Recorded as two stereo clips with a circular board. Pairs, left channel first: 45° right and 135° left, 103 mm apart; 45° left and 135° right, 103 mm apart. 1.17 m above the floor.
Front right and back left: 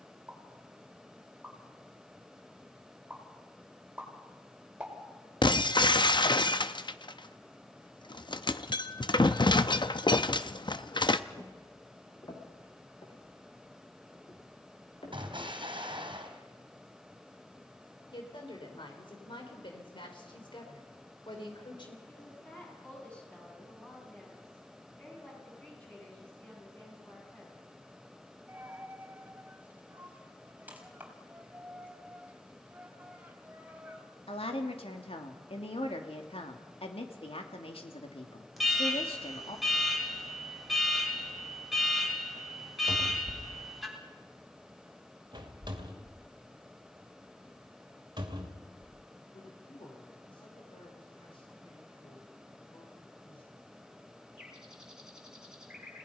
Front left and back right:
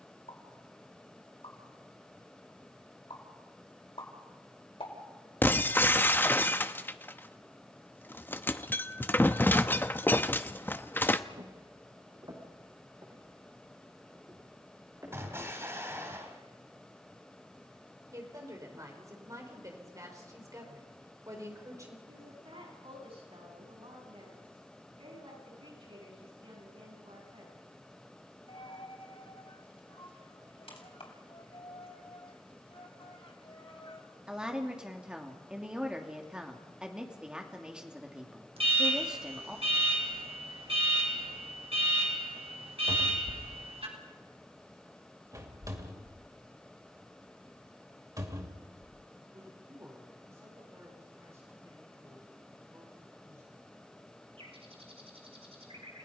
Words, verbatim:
He had thundered at Mike as if Mike had been His Majesty's governor, or the encroaching. He was a fat, oldish fellow with a long nose, very like the Greek traders you see on the Zanzibar coast. Aladdin returns home, in the order he had come, amidst the acclamations of the people, who wished him all.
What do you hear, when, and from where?
0.3 s a pop: 60° left, 5.5 m
5.4 s breaking glass: 20° right, 0.7 m
11.3 s footsteps: 105° right, 3.5 m; by 15.2 s 70° right, 7.5 m
15.1 s an explosion: 165° left, 3 m
18.1 s a woman speaking: 80° right, 4.5 m
22.1 s a woman speaking: 120° right, 10 m
28.5 s a dropped coin: 65° left, 3.5 m
34.3 s a woman speaking: 55° right, 2.5 m
38.6 s an alarm: 135° right, 4 m
42.9 s a cupboard door: 170° left, 2.5 m
49.3 s a man speaking: 70° right, 5 m
54.4 s a bird: 140° right, 5.5 m